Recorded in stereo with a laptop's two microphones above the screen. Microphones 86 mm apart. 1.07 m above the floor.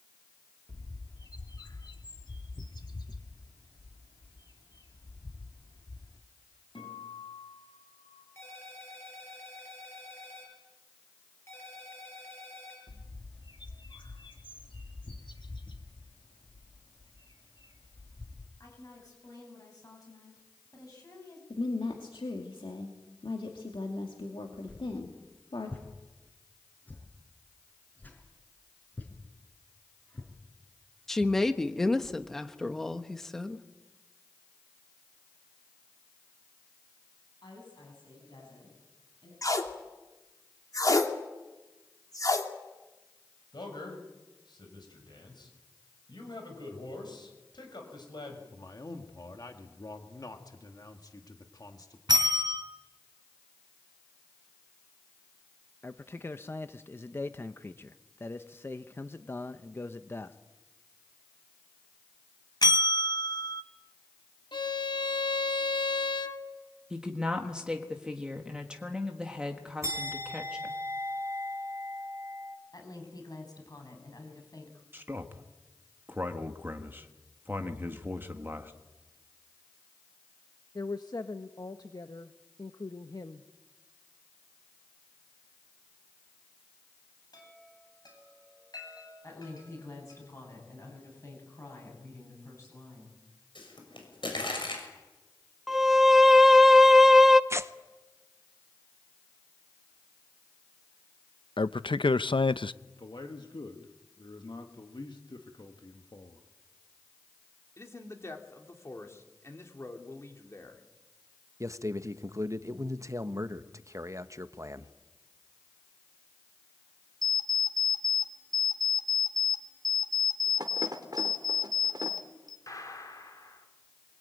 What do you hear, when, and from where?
0.7 s a bird: 55° left (ahead or behind), 1.9 m
6.8 s a guitar: 70° left (ahead or behind), 9 m
8.3 s a ringtone: 30° left (ahead or behind), 8 m
12.9 s a bird: 70° left (ahead or behind), 3 m
18.6 s a woman speaking: 45° left (ahead or behind), 9 m
21.5 s a woman speaking: 75° left (ahead or behind), 2.5 m
24.7 s a whoosh: 20° left (ahead or behind), 5.5 m
31.1 s a woman speaking: 5° left (ahead or behind), 1.6 m
37.4 s a woman speaking: 65° left (ahead or behind), 7.5 m
39.4 s tape being pulled: 45° left (ahead or behind), 2.5 m
43.5 s a man speaking: 60° left (ahead or behind), 6 m
48.5 s a man speaking: 45° left (ahead or behind), 1.5 m
52.1 s a bell: 55° right (ahead or behind), 2.5 m
55.8 s a man speaking: 30° left (ahead or behind), 1.0 m
62.6 s a bell: 50° left (ahead or behind), 1.0 m
64.5 s a violin: 65° left (ahead or behind), 1.9 m
66.9 s a woman speaking: 10° right (ahead or behind), 1.6 m
69.8 s a bell: 35° right (ahead or behind), 3 m
72.7 s a woman speaking: 50° left (ahead or behind), 6.5 m
74.9 s a man speaking: 25° right (ahead or behind), 1.2 m
80.8 s a woman speaking: 50° left (ahead or behind), 1.2 m
87.3 s a chime: 55° left (ahead or behind), 9 m
89.2 s a woman speaking: 35° left (ahead or behind), 8.5 m
93.5 s a pop: 75° left (ahead or behind), 6.5 m
95.7 s a violin: 5° right (ahead or behind), 0.9 m
97.5 s tearing paper: 30° right (ahead or behind), 0.7 m
101.6 s a man speaking: 75° left (ahead or behind), 0.6 m
102.9 s a man speaking: 60° left (ahead or behind), 1.6 m
107.8 s a man speaking: 35° left (ahead or behind), 3 m
111.6 s a man speaking: 35° right (ahead or behind), 1.2 m
117.2 s an alarm clock: 50° right (ahead or behind), 2 m
122.7 s a gunshot: 45° left (ahead or behind), 3.5 m